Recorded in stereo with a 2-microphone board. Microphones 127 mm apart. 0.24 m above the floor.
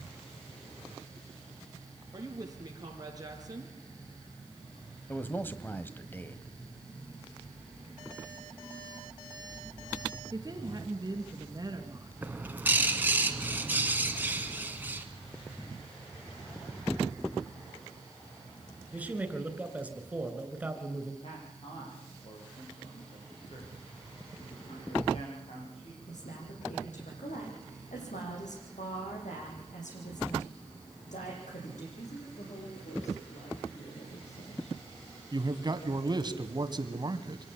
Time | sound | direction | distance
2.1 | a woman speaking | 30° right (ahead or behind) | 4.5 m
5.1 | a man speaking | 15° left (ahead or behind) | 1.4 m
10.3 | a woman speaking | 30° right (ahead or behind) | 2 m
12.2 | a bird | 15° right (ahead or behind) | 1.6 m
18.9 | a man speaking | 15° right (ahead or behind) | 3 m
21.2 | a man speaking | 55° left (ahead or behind) | 10 m
26.1 | a woman speaking | 80° left | 10 m
32.0 | a woman speaking | 70° left (ahead or behind) | 6.5 m
35.3 | a man speaking | 40° right (ahead or behind) | 1.8 m